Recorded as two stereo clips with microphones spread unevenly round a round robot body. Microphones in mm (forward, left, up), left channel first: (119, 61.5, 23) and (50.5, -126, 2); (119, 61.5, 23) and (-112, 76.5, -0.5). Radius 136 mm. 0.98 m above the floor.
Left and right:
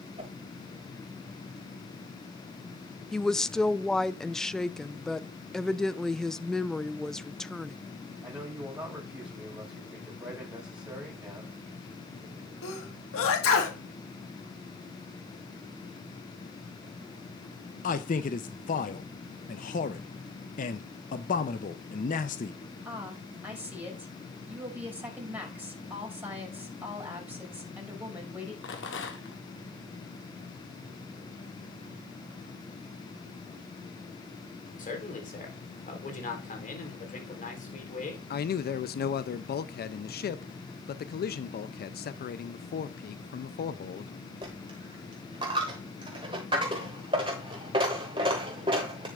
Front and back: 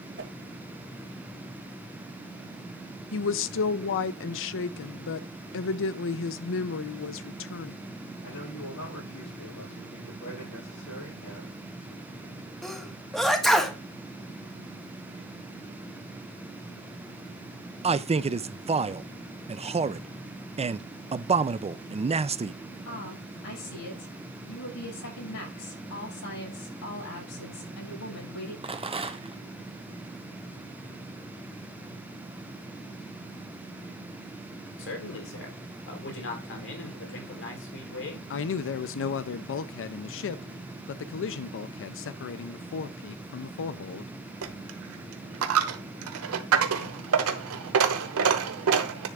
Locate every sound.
0.2 s a whoosh: 165° right, 0.9 m
3.1 s a woman speaking: 20° right, 0.6 m
8.2 s a man speaking: 30° right, 5.5 m
12.6 s a sneeze: 85° left, 1.7 m
17.8 s a man speaking: 120° left, 0.6 m
22.9 s a woman speaking: 30° right, 6 m
28.6 s a rattle: 110° left, 1.1 m
34.8 s a man speaking: 25° left, 4 m
38.3 s a man speaking: 30° left, 0.6 m
44.4 s a dropped coin: straight behind, 1.0 m